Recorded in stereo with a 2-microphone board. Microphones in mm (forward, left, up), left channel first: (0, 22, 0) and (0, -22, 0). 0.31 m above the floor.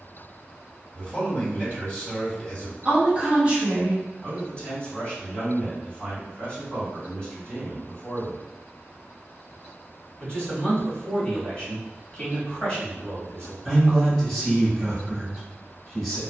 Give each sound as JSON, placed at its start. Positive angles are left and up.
{"t": 0.9, "sound": "a man speaking", "side_deg": 30, "distance_m": 1.6}
{"t": 2.9, "sound": "a woman speaking", "side_deg": -25, "distance_m": 1.5}
{"t": 4.2, "sound": "a man speaking", "side_deg": 35, "distance_m": 1.7}
{"t": 10.2, "sound": "a man speaking", "side_deg": 30, "distance_m": 1.3}
{"t": 13.7, "sound": "a man speaking", "side_deg": 5, "distance_m": 1.0}